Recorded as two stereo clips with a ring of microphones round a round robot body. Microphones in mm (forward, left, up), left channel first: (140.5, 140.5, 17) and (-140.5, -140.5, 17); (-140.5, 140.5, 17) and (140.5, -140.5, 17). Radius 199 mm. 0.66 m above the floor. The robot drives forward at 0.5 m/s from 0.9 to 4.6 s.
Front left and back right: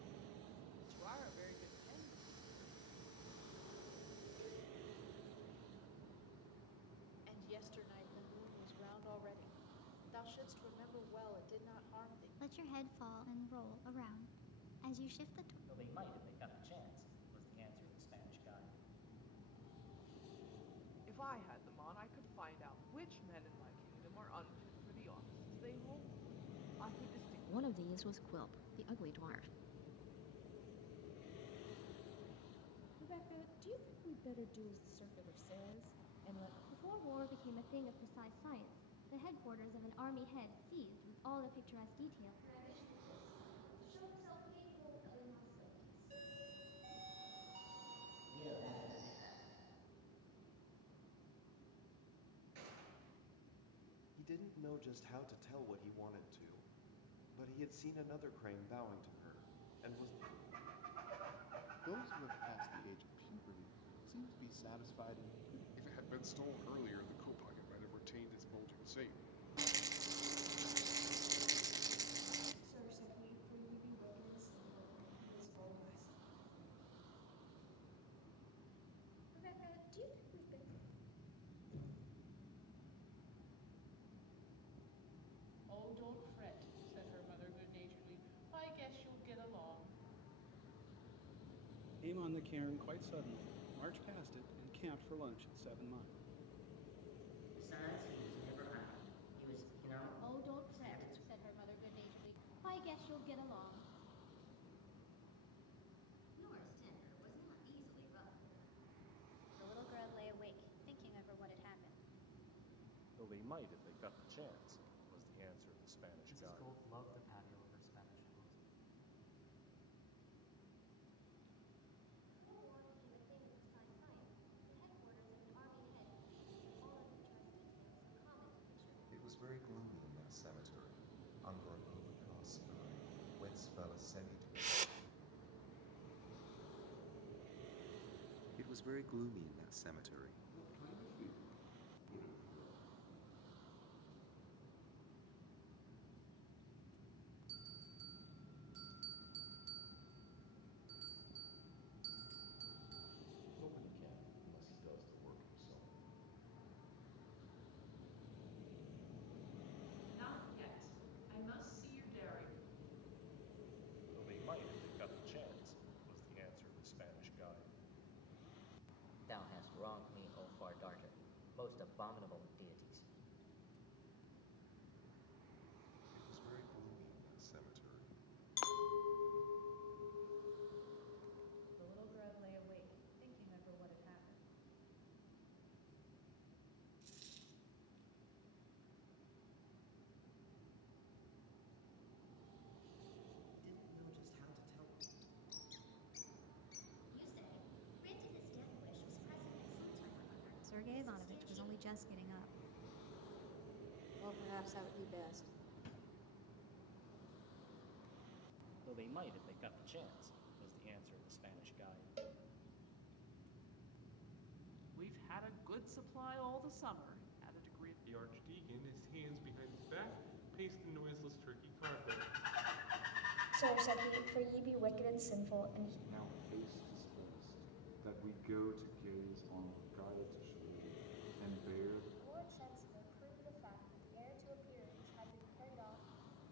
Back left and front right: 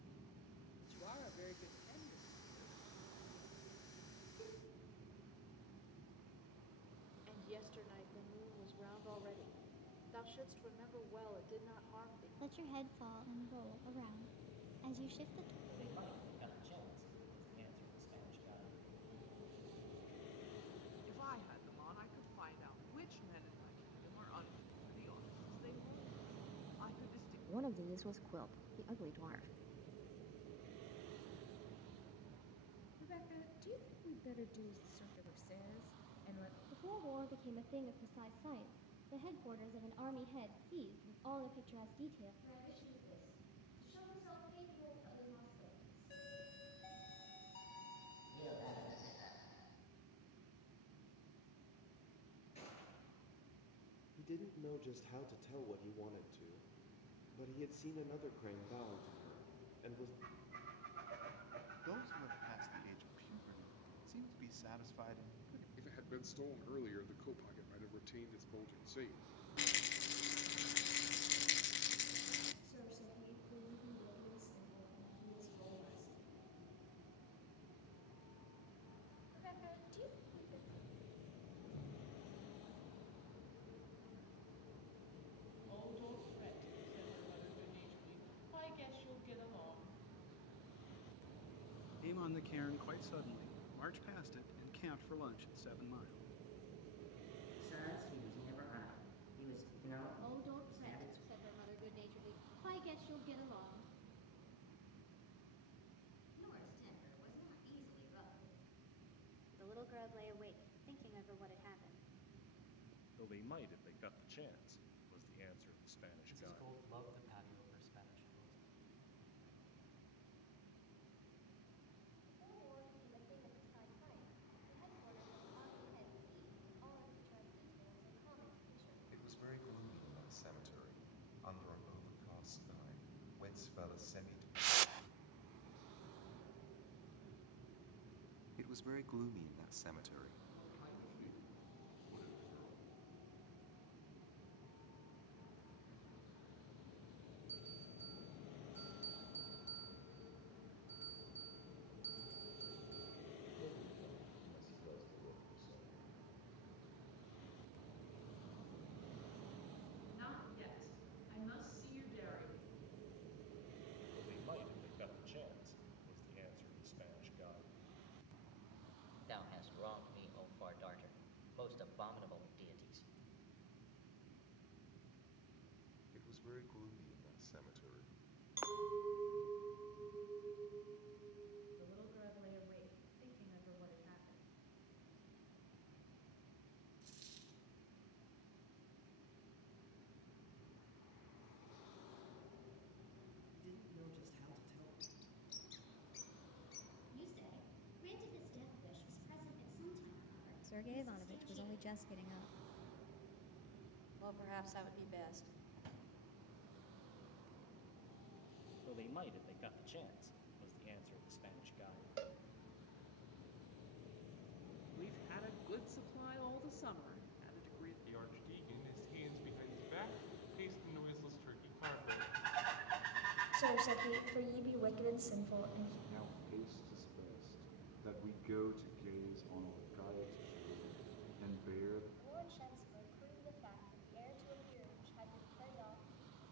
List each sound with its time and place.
0.8 s a woman speaking: 155° right, 1.5 m; by 2.8 s 165° right, 2 m
4.4 s a cowbell: 145° right, 5.5 m
7.3 s a woman speaking: 40° left, 2 m
12.4 s a woman speaking: 25° left, 0.8 m
15.7 s a man speaking: 30° left, 4 m
21.1 s a woman speaking: 130° left, 1.2 m
27.5 s a woman speaking: 35° left, 0.5 m
33.0 s a woman speaking: 105° left, 1.2 m
36.7 s a woman speaking: 25° left, 1.1 m
42.4 s a woman speaking: 175° right, 8.5 m
46.1 s a doorbell: 150° left, 8.5 m
52.5 s a gunshot: 150° right, 9.5 m
54.2 s a man speaking: 60° left, 1.4 m
60.2 s a squeak: 110° right, 2.5 m
61.9 s a man speaking: 30° right, 1.3 m
65.8 s a man speaking: 70° left, 1.1 m
69.6 s a rattle: 155° left, 0.7 m
72.6 s a woman speaking: 165° right, 6.5 m
79.3 s a woman speaking: 110° left, 4 m
80.7 s a thud: 115° left, 6.5 m
85.7 s a woman speaking: 150° right, 4.5 m
92.0 s a man speaking: 160° left, 0.6 m
97.6 s a man speaking: 50° left, 9 m
100.2 s a woman speaking: 10° left, 1.6 m
106.4 s a woman speaking: 95° left, 7.5 m
109.5 s a woman speaking: 40° left, 2 m
113.2 s a man speaking: 155° left, 0.6 m
116.3 s a man speaking: 35° right, 3.5 m
122.3 s a woman speaking: 85° right, 4.5 m
129.1 s a man speaking: 145° left, 3.5 m
134.6 s a whoosh: 65° right, 0.6 m
138.6 s a man speaking: 80° right, 1.0 m
140.5 s a man speaking: 115° left, 7 m
147.5 s a bell: 130° right, 8 m
153.6 s a man speaking: 70° left, 3 m
160.1 s a woman speaking: 70° left, 9.5 m
164.2 s a man speaking: 25° left, 3.5 m
169.3 s a man speaking: 40° right, 3 m
176.1 s a man speaking: 135° right, 2 m
178.6 s a clink: 40° left, 0.7 m
181.7 s a woman speaking: 105° right, 3 m
187.0 s a dropped coin: 100° right, 5 m
193.5 s a man speaking: 120° right, 6.5 m
195.0 s a bird: 105° left, 3.5 m
197.1 s a woman speaking: 60° left, 8 m
200.6 s a woman speaking: 165° right, 0.7 m
204.2 s a woman speaking: 55° right, 2.5 m
205.8 s a drawer: 10° right, 2.5 m
208.9 s a man speaking: straight behind, 1.2 m
212.2 s a cowbell: 60° right, 1.1 m
215.0 s a woman speaking: 165° right, 1.5 m
218.1 s a man speaking: 170° left, 2.5 m
221.8 s a squeak: 10° right, 1.3 m
223.5 s a woman speaking: 105° right, 3 m
226.1 s a man speaking: 90° right, 1.6 m
232.2 s a woman speaking: 55° right, 3.5 m